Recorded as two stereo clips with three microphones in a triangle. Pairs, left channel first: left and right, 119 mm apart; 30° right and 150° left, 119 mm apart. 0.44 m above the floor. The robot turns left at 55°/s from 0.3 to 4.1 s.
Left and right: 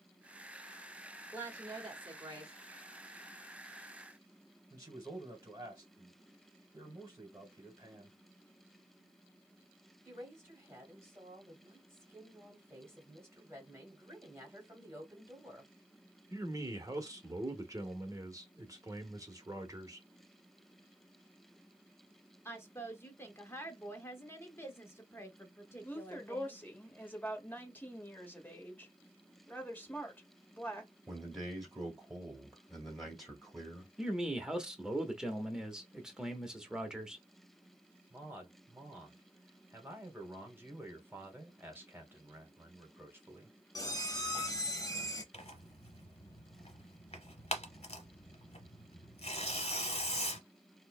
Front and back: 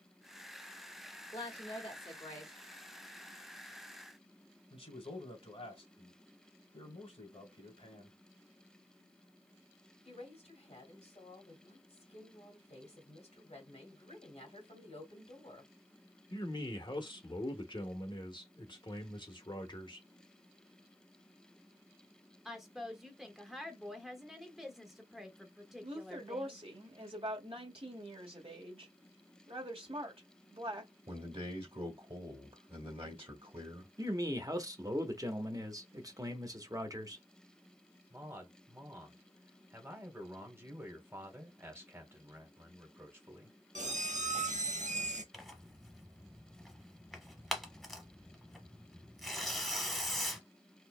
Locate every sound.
1.3 s a woman speaking: 25° right, 1.1 m; by 2.5 s 90° right, 1.1 m
4.7 s a man speaking: 35° right, 1.7 m
10.1 s a woman speaking: 25° right, 2.5 m
16.3 s a man speaking: 45° right, 0.9 m
22.4 s a woman speaking: 65° left, 0.7 m
25.8 s a woman speaking: 160° left, 1.4 m
31.1 s a man speaking: straight behind, 1.7 m
34.0 s a man speaking: 170° right, 0.9 m
38.1 s a man speaking: 150° right, 1.3 m
43.8 s a squeak: 150° left, 0.7 m
45.3 s tearing paper: 60° left, 0.9 m